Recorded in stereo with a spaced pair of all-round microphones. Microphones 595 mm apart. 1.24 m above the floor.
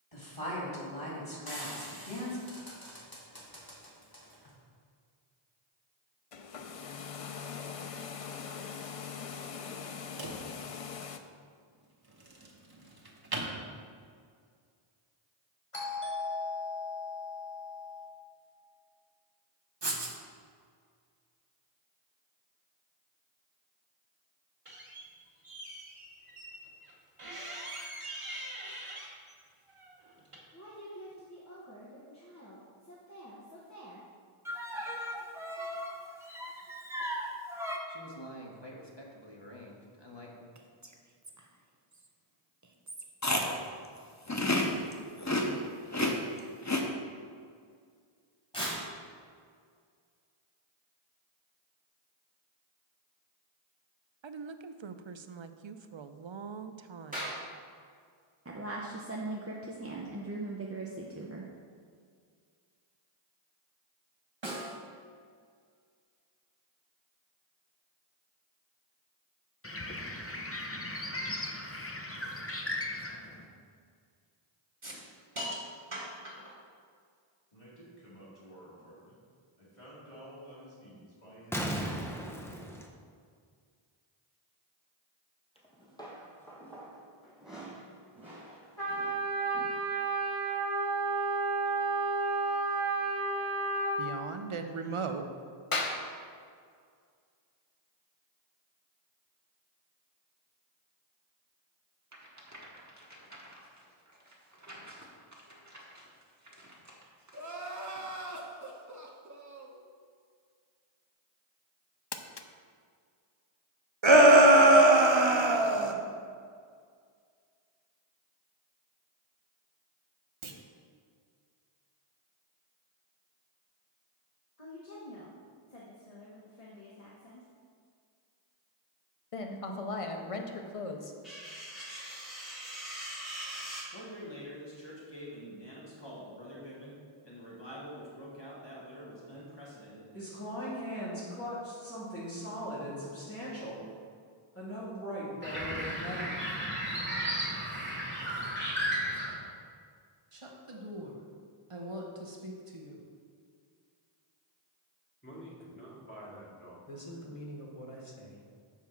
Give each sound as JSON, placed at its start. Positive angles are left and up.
{"t": 0.1, "sound": "a woman speaking", "side_deg": 70, "distance_m": 2.5}
{"t": 1.5, "sound": "frying", "side_deg": 35, "distance_m": 1.7}
{"t": 6.3, "sound": "a hair dryer", "side_deg": 65, "distance_m": 0.6}
{"t": 10.2, "sound": "a drawer", "side_deg": -40, "distance_m": 1.0}
{"t": 15.7, "sound": "a doorbell", "side_deg": 55, "distance_m": 1.7}
{"t": 19.8, "sound": "writing", "side_deg": -45, "distance_m": 1.0}
{"t": 24.6, "sound": "a squeak", "side_deg": -60, "distance_m": 1.5}
{"t": 30.5, "sound": "a woman speaking", "side_deg": 25, "distance_m": 1.2}
{"t": 34.5, "sound": "a violin", "side_deg": -5, "distance_m": 0.7}
{"t": 37.9, "sound": "a man speaking", "side_deg": 45, "distance_m": 1.4}
{"t": 40.5, "sound": "whispering", "side_deg": -30, "distance_m": 0.8}
{"t": 43.2, "sound": "chewing", "side_deg": 30, "distance_m": 0.7}
{"t": 48.5, "sound": "tearing paper", "side_deg": 10, "distance_m": 2.0}
{"t": 54.2, "sound": "a woman speaking", "side_deg": -55, "distance_m": 0.5}
{"t": 57.1, "sound": "a clap", "side_deg": -15, "distance_m": 2.5}
{"t": 58.5, "sound": "a woman speaking", "side_deg": -25, "distance_m": 0.6}
{"t": 64.4, "sound": "a snare drum", "side_deg": -50, "distance_m": 2.0}
{"t": 69.6, "sound": "a bird", "side_deg": 25, "distance_m": 0.6}
{"t": 74.8, "sound": "a hiss", "side_deg": -55, "distance_m": 1.6}
{"t": 77.5, "sound": "a man speaking", "side_deg": 70, "distance_m": 2.5}
{"t": 81.5, "sound": "an explosion", "side_deg": 5, "distance_m": 0.7}
{"t": 85.5, "sound": "footsteps", "side_deg": 10, "distance_m": 1.5}
{"t": 88.8, "sound": "a trumpet", "side_deg": 40, "distance_m": 1.9}
{"t": 94.0, "sound": "a woman speaking", "side_deg": -60, "distance_m": 0.6}
{"t": 95.7, "sound": "a clap", "side_deg": 60, "distance_m": 0.8}
{"t": 102.1, "sound": "a rattle", "side_deg": -30, "distance_m": 1.3}
{"t": 107.3, "sound": "crying", "side_deg": -30, "distance_m": 0.9}
{"t": 112.1, "sound": "crumpling", "side_deg": 45, "distance_m": 0.5}
{"t": 114.0, "sound": "a shout", "side_deg": -50, "distance_m": 0.9}
{"t": 120.4, "sound": "a clunk", "side_deg": -55, "distance_m": 0.8}
{"t": 124.6, "sound": "a woman speaking", "side_deg": 85, "distance_m": 1.2}
{"t": 129.3, "sound": "a woman speaking", "side_deg": 65, "distance_m": 0.8}
{"t": 131.2, "sound": "cutlery clinking", "side_deg": 0, "distance_m": 2.0}
{"t": 133.9, "sound": "a man speaking", "side_deg": 45, "distance_m": 1.5}
{"t": 140.1, "sound": "a woman speaking", "side_deg": 25, "distance_m": 2.0}
{"t": 145.4, "sound": "a bird", "side_deg": -20, "distance_m": 2.0}
{"t": 150.3, "sound": "a woman speaking", "side_deg": -60, "distance_m": 1.3}
{"t": 155.2, "sound": "a man speaking", "side_deg": 20, "distance_m": 2.5}
{"t": 156.9, "sound": "a man speaking", "side_deg": 65, "distance_m": 1.4}